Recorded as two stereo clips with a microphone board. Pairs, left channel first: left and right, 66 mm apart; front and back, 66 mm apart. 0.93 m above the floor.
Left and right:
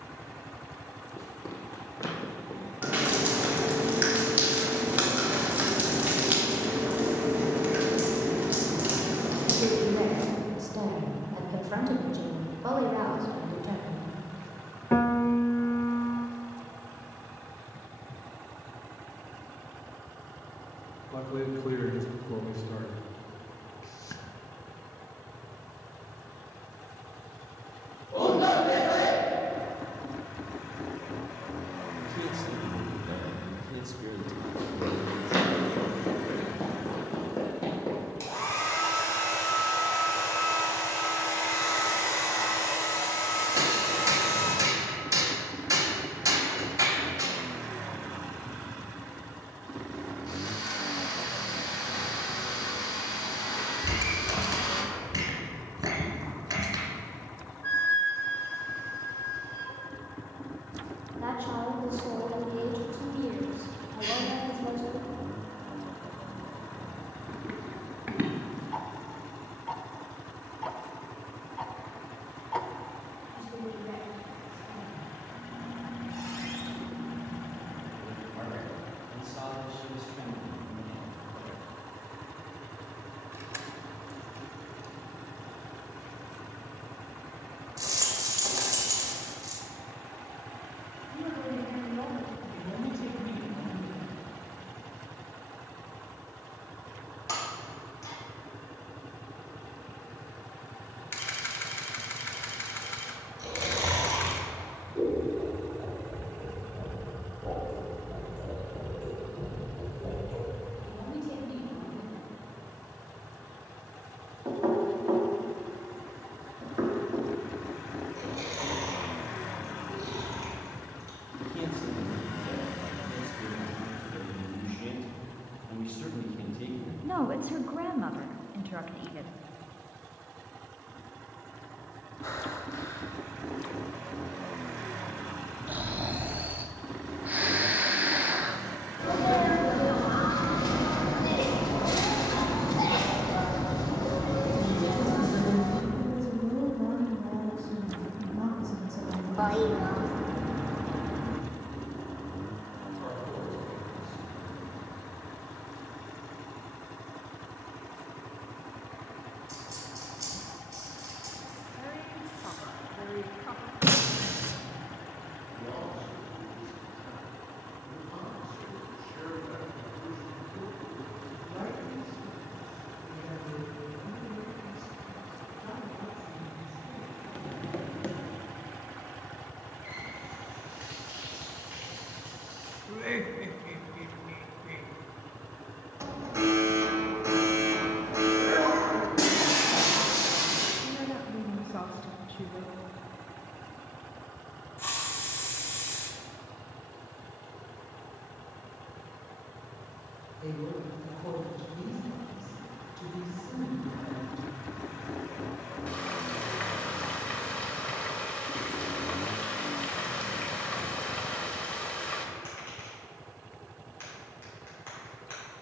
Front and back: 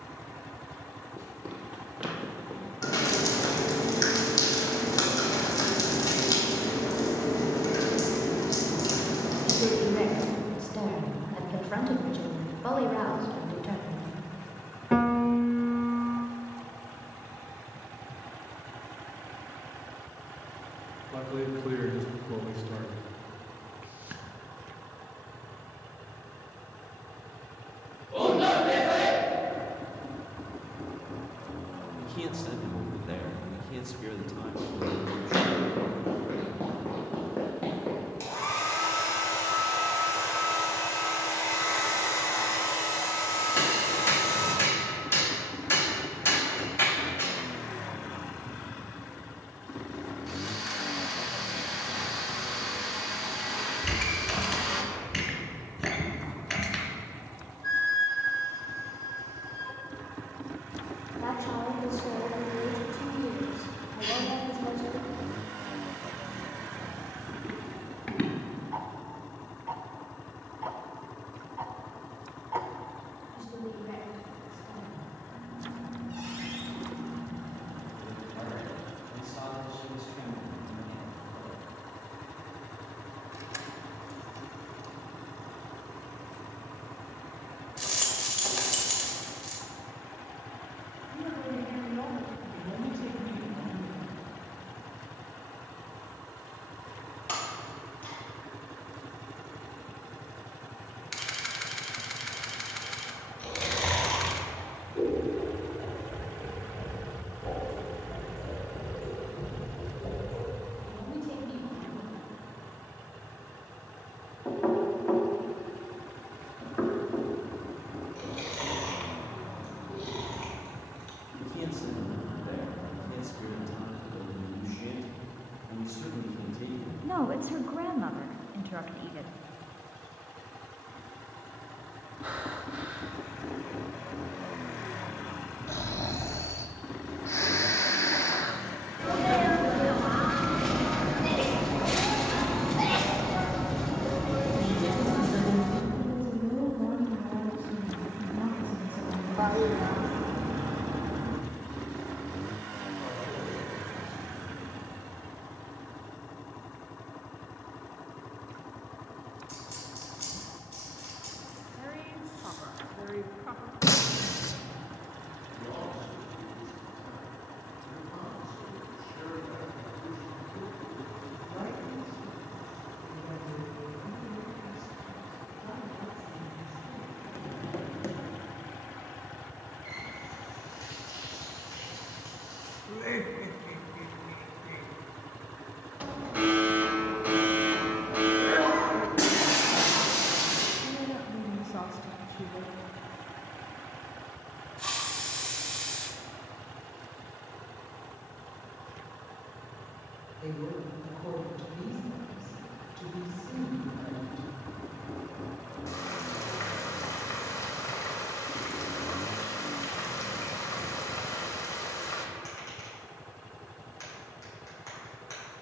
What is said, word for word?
Pretty Red, staring, had confronted the children, fully roused and determined. Luckily it cleared just before we started. You can't sleep there. You can't spare the time. That child was sold at the age of two years. I won't have his most quickly. He's pretty red, staring. All right. We saw that she was trembling when we entered the cave. You are going to hand me over. It will only take me one minute. It'll only take me one minute. You can't sleep there. You can't spare the time to go to the new shanty. And we certainly can't take you. No, it's her grandmother, interrupted Edith. There's a little going tomorrow soon. Moccasins said I need. Our boys are going to see their grandmother. Very proper, very proper. The officers of the district town and the confiscated the sheriff after the first report was right, inspectors. I gather none of your police trust John Watson in his case. We are not leaving Sawston, she wrote. They were, according to these lines, to be soon returned.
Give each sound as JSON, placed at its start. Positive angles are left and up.
{"t": 1.2, "sound": "running footsteps", "azimuth_deg": 130, "distance_m": 1.8}
{"t": 2.8, "sound": "dripping", "azimuth_deg": -25, "distance_m": 1.1}
{"t": 9.4, "sound": "a woman speaking", "azimuth_deg": -75, "distance_m": 1.5}
{"t": 14.9, "sound": "a piano", "azimuth_deg": 100, "distance_m": 0.5}
{"t": 21.1, "sound": "a man speaking", "azimuth_deg": 100, "distance_m": 1.2}
{"t": 23.8, "sound": "a whoosh", "azimuth_deg": 120, "distance_m": 0.6}
{"t": 28.1, "sound": "a shout", "azimuth_deg": 90, "distance_m": 0.8}
{"t": 32.0, "sound": "a man speaking", "azimuth_deg": -85, "distance_m": 1.0}
{"t": 34.5, "sound": "running footsteps", "azimuth_deg": 35, "distance_m": 2.5}
{"t": 38.2, "sound": "a hair dryer", "azimuth_deg": 45, "distance_m": 1.6}
{"t": 43.6, "sound": "hammering", "azimuth_deg": -55, "distance_m": 1.2}
{"t": 50.3, "sound": "sawing", "azimuth_deg": 90, "distance_m": 1.4}
{"t": 53.8, "sound": "a pop", "azimuth_deg": -85, "distance_m": 1.8}
{"t": 57.6, "sound": "a flute", "azimuth_deg": 30, "distance_m": 1.8}
{"t": 61.2, "sound": "a woman speaking", "azimuth_deg": -35, "distance_m": 1.6}
{"t": 64.0, "sound": "a cough", "azimuth_deg": 75, "distance_m": 1.9}
{"t": 67.3, "sound": "running footsteps", "azimuth_deg": -140, "distance_m": 0.9}
{"t": 68.7, "sound": "ticking", "azimuth_deg": 160, "distance_m": 0.6}
{"t": 73.3, "sound": "a woman speaking", "azimuth_deg": -30, "distance_m": 2.5}
{"t": 75.3, "sound": "a squeak", "azimuth_deg": 120, "distance_m": 2.5}
{"t": 78.0, "sound": "a man speaking", "azimuth_deg": -15, "distance_m": 3.0}
{"t": 83.3, "sound": "keys jangling", "azimuth_deg": -135, "distance_m": 0.8}
{"t": 87.8, "sound": "a rattle", "azimuth_deg": -80, "distance_m": 1.5}
{"t": 91.1, "sound": "a woman speaking", "azimuth_deg": -55, "distance_m": 2.0}
{"t": 92.4, "sound": "a woman speaking", "azimuth_deg": 130, "distance_m": 1.4}
{"t": 97.3, "sound": "breaking glass", "azimuth_deg": 60, "distance_m": 2.0}
{"t": 101.1, "sound": "a camera shutter", "azimuth_deg": 80, "distance_m": 0.9}
{"t": 103.4, "sound": "chewing", "azimuth_deg": -60, "distance_m": 3.5}
{"t": 105.0, "sound": "scissors", "azimuth_deg": -15, "distance_m": 3.0}
{"t": 110.8, "sound": "a woman speaking", "azimuth_deg": 80, "distance_m": 3.0}
{"t": 114.5, "sound": "knocking", "azimuth_deg": -65, "distance_m": 1.2}
{"t": 118.2, "sound": "chewing", "azimuth_deg": -55, "distance_m": 2.5}
{"t": 121.4, "sound": "a man speaking", "azimuth_deg": 25, "distance_m": 1.4}
{"t": 127.0, "sound": "a woman speaking", "azimuth_deg": -135, "distance_m": 0.5}
{"t": 132.2, "sound": "breathing", "azimuth_deg": 115, "distance_m": 0.7}
{"t": 135.7, "sound": "snoring", "azimuth_deg": -30, "distance_m": 0.5}
{"t": 139.0, "sound": "a sneeze", "azimuth_deg": 85, "distance_m": 1.2}
{"t": 145.9, "sound": "a woman speaking", "azimuth_deg": -110, "distance_m": 1.2}
{"t": 149.4, "sound": "a toilet flushing", "azimuth_deg": -170, "distance_m": 0.5}
{"t": 153.0, "sound": "a man speaking", "azimuth_deg": 0, "distance_m": 3.0}
{"t": 159.5, "sound": "a dropped coin", "azimuth_deg": -55, "distance_m": 3.5}
{"t": 161.8, "sound": "a woman speaking", "azimuth_deg": 115, "distance_m": 0.5}
{"t": 163.8, "sound": "breaking glass", "azimuth_deg": -40, "distance_m": 0.5}
{"t": 165.5, "sound": "a man speaking", "azimuth_deg": 15, "distance_m": 2.5}
{"t": 171.3, "sound": "a woman speaking", "azimuth_deg": 0, "distance_m": 1.9}
{"t": 177.2, "sound": "tapping", "azimuth_deg": 25, "distance_m": 0.7}
{"t": 179.8, "sound": "a running tap", "azimuth_deg": -25, "distance_m": 1.9}
{"t": 182.9, "sound": "laughter", "azimuth_deg": -25, "distance_m": 0.7}
{"t": 186.0, "sound": "an alarm", "azimuth_deg": -115, "distance_m": 0.5}
{"t": 189.2, "sound": "breaking glass", "azimuth_deg": 60, "distance_m": 2.5}
{"t": 190.8, "sound": "a woman speaking", "azimuth_deg": 25, "distance_m": 0.9}
{"t": 194.8, "sound": "a hiss", "azimuth_deg": 65, "distance_m": 0.9}
{"t": 200.4, "sound": "a woman speaking", "azimuth_deg": 80, "distance_m": 3.0}
{"t": 205.9, "sound": "frying", "azimuth_deg": 25, "distance_m": 1.0}
{"t": 212.3, "sound": "tapping", "azimuth_deg": 35, "distance_m": 3.0}